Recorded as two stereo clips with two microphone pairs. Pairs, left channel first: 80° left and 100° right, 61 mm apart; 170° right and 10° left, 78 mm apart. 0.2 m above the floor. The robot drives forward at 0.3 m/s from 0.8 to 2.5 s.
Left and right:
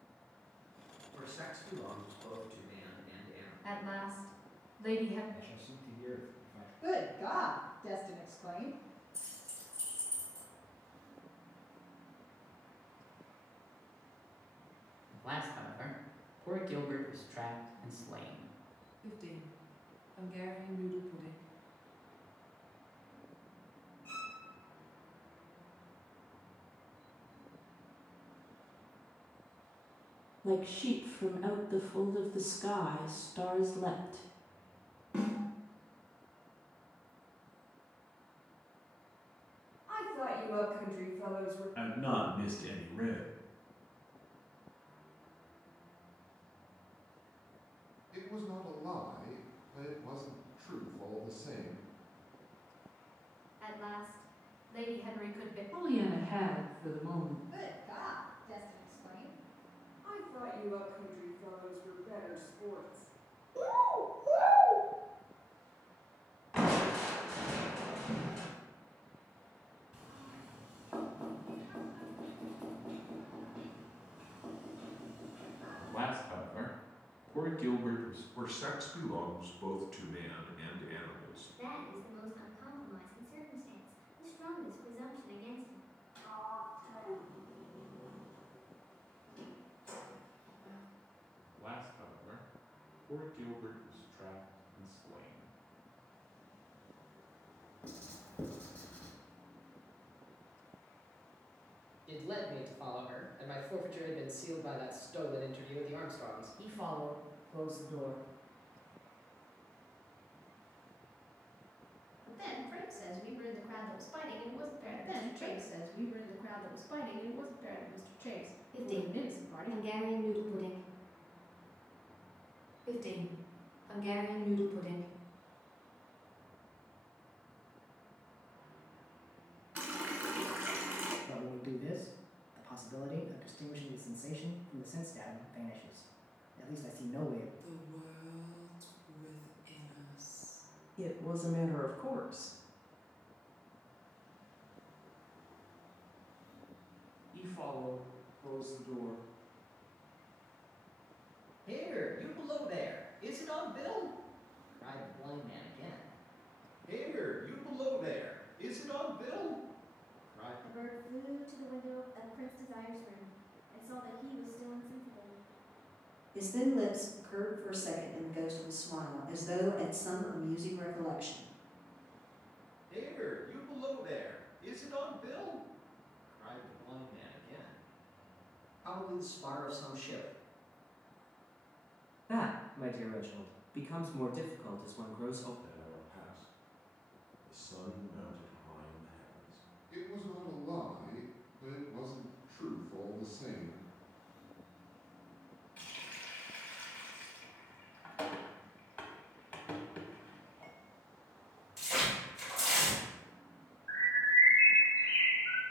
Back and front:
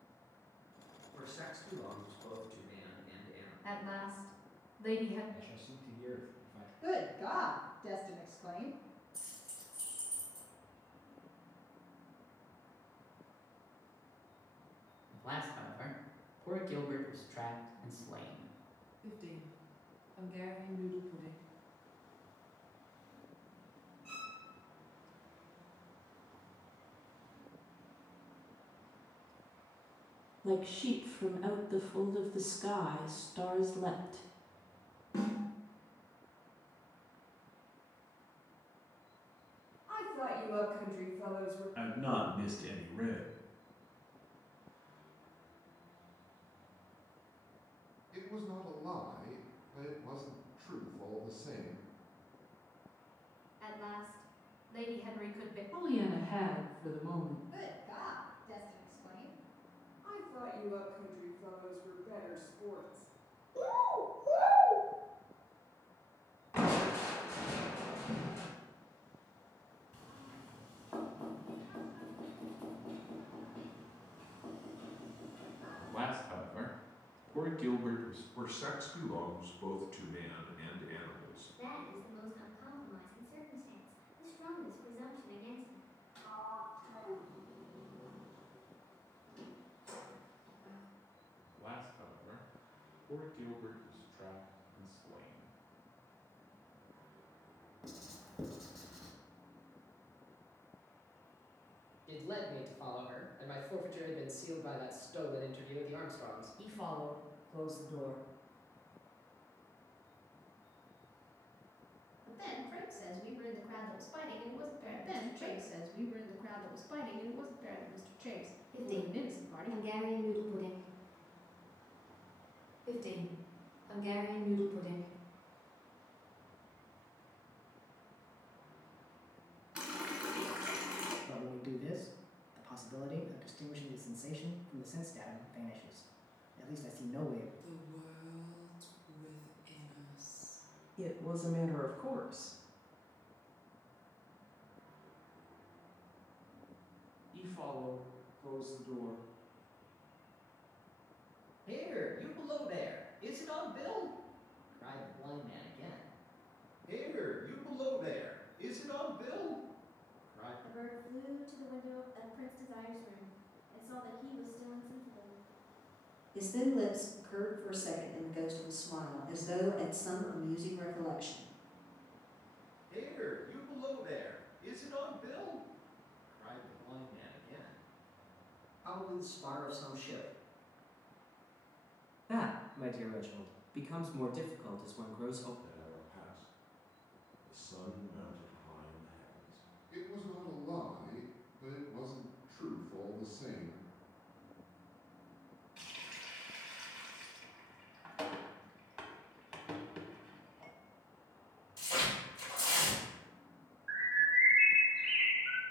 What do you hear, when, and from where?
1.1 s a man speaking: 145° right, 1.9 m; by 3.5 s 150° right, 2 m
3.6 s a woman speaking: 155° left, 1.2 m
5.3 s a man speaking: 110° left, 1.9 m
6.8 s a woman speaking: 120° left, 1.1 m
9.1 s keys jangling: 135° right, 2.0 m
15.1 s a man speaking: 170° right, 1.2 m
19.0 s a woman speaking: 10° left, 1.0 m
24.1 s a violin: 95° left, 1.4 m
30.4 s a woman speaking: 115° left, 1.1 m
35.1 s a snare drum: 170° right, 1.3 m
39.9 s a woman speaking: 140° left, 1.7 m
41.8 s a man speaking: 65° left, 1.1 m
48.1 s a man speaking: 45° right, 1.0 m
53.6 s a woman speaking: 105° right, 1.2 m
55.7 s a woman speaking: 150° right, 1.0 m
57.5 s a woman speaking: 165° left, 1.1 m
60.0 s a woman speaking: 150° right, 1.5 m
63.5 s a bird: 175° left, 1.2 m
66.5 s crushing: 155° left, 1.1 m
69.9 s knocking: 150° right, 1.1 m
75.8 s a man speaking: 110° left, 1.2 m
78.3 s a man speaking: 165° left, 1.1 m
81.6 s a woman speaking: 165° left, 1.8 m
86.2 s a sliding door: 125° left, 1.1 m
91.5 s a man speaking: 170° right, 1.8 m
97.8 s writing: 85° left, 0.7 m
102.1 s a man speaking: 155° right, 1.2 m
106.6 s a woman speaking: 85° right, 1.2 m
112.2 s a woman speaking: straight behind, 1.7 m
114.9 s a woman speaking: 95° left, 1.3 m
118.7 s a woman speaking: 20° right, 1.4 m
122.9 s a woman speaking: 165° left, 1.7 m
129.8 s a running tap: 60° right, 0.9 m
131.3 s a man speaking: 90° left, 1.0 m
137.6 s a woman speaking: 125° right, 1.6 m
141.0 s a woman speaking: 115° left, 1.3 m
147.3 s a woman speaking: 125° left, 1.4 m
151.7 s a man speaking: 140° left, 1.2 m
156.9 s a man speaking: 170° left, 1.4 m
160.6 s a woman speaking: 130° right, 2.0 m
166.3 s a woman speaking: 120° right, 1.0 m
172.9 s a man speaking: 175° left, 1.7 m
178.8 s a man speaking: 140° left, 1.3 m
182.3 s a man speaking: 95° left, 1.2 m
185.6 s a man speaking: 170° right, 1.0 m
189.9 s a man speaking: 145° left, 1.8 m
195.8 s a running tap: 70° left, 0.7 m
201.8 s tearing paper: 170° left, 1.8 m
203.9 s a bird: 105° left, 0.7 m